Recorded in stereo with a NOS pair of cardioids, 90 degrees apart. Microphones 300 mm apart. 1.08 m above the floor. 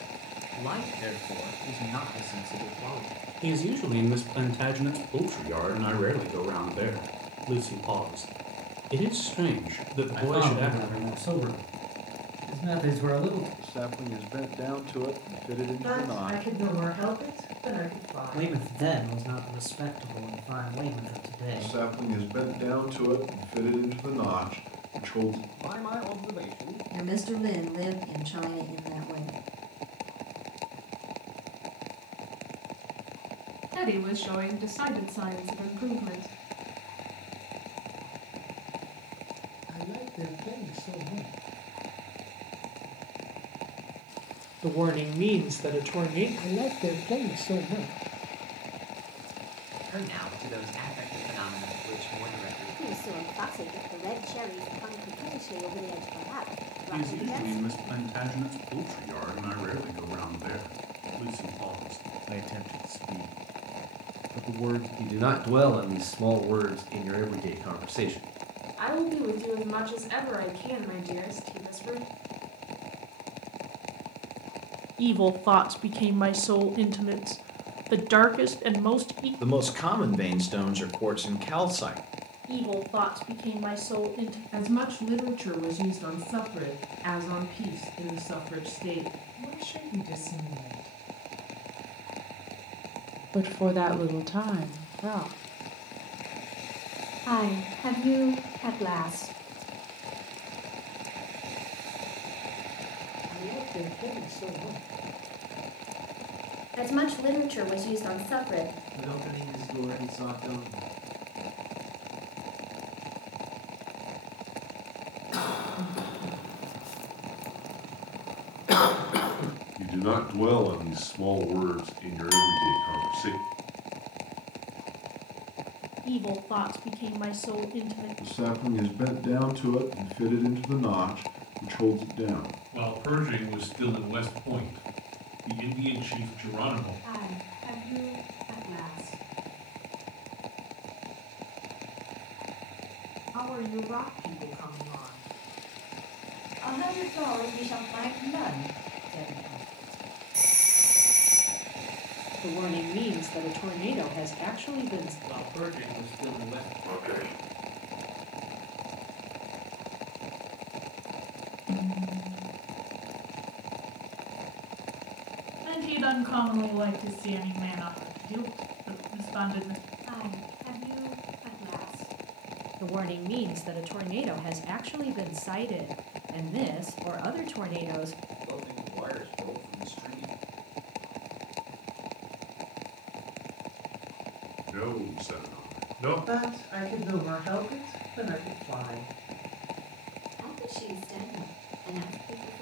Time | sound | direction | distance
0.6 | a man speaking | 60° left | 0.9 m
3.4 | a man speaking | 20° right | 0.9 m
10.2 | a man speaking | 35° right | 1.2 m
13.6 | a man speaking | 5° right | 0.7 m
15.8 | a woman speaking | 65° right | 1.6 m
18.3 | a man speaking | 50° right | 1.0 m
21.6 | a man speaking | 70° right | 1.7 m
25.6 | a man speaking | 65° left | 0.5 m
26.9 | a woman speaking | 70° right | 2 m
33.7 | a woman speaking | 65° right | 2.0 m
39.7 | a man speaking | 45° left | 1.2 m
44.6 | a woman speaking | 20° right | 0.9 m
46.4 | a man speaking | 20° left | 0.5 m
49.9 | a man speaking | 70° right | 1.2 m
52.8 | a woman speaking | 10° left | 0.8 m
56.9 | a man speaking | 55° right | 1.0 m
62.3 | a man speaking | 30° right | 0.6 m
65.0 | a man speaking | 70° right | 0.7 m
68.8 | a woman speaking | 60° right | 1.7 m
75.0 | a woman speaking | 70° right | 0.5 m
79.4 | a man speaking | straight ahead | 0.8 m
82.5 | a woman speaking | 30° right | 1.0 m
84.5 | a woman speaking | 50° right | 1.5 m
89.4 | a woman speaking | 30° left | 1.2 m
93.3 | a woman speaking | 10° right | 0.6 m
97.3 | a woman speaking | 10° left | 0.9 m
103.3 | a man speaking | 25° left | 1.0 m
106.8 | a woman speaking | 45° left | 1.0 m
109.0 | a man speaking | 55° right | 1.8 m
115.3 | a cough | 65° left | 0.8 m
119.8 | a man speaking | 55° left | 1.1 m
122.3 | a clink | 40° left | 1.2 m
126.0 | a woman speaking | 30° left | 0.6 m
128.2 | a man speaking | 40° left | 1.3 m
132.7 | a man speaking | 65° right | 1.9 m
137.0 | a woman speaking | 70° right | 2 m
143.3 | a woman speaking | 65° right | 2 m
146.6 | a woman speaking | 45° left | 1.0 m
150.3 | a doorbell | 60° right | 1.8 m
152.4 | a woman speaking | 20° left | 0.8 m
155.2 | a man speaking | 65° right | 2 m
156.8 | a man speaking | 65° right | 2 m
161.7 | a snare drum | 40° left | 0.7 m
165.7 | a woman speaking | 55° right | 1.5 m
170.1 | a woman speaking | 55° right | 1.5 m
172.8 | a woman speaking | 55° right | 0.7 m
178.5 | a man speaking | 65° right | 1.9 m
184.7 | a man speaking | 60° right | 1.3 m
186.3 | a woman speaking | 60° right | 1.6 m
190.4 | a woman speaking | 65° right | 1.5 m